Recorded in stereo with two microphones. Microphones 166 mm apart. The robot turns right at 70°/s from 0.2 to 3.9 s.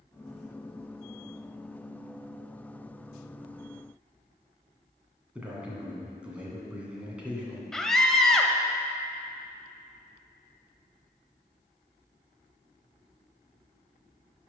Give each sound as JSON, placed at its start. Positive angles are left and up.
{"t": 5.3, "sound": "a man speaking", "side_deg": -5, "distance_m": 2.5}
{"t": 7.7, "sound": "a scream", "side_deg": 5, "distance_m": 0.9}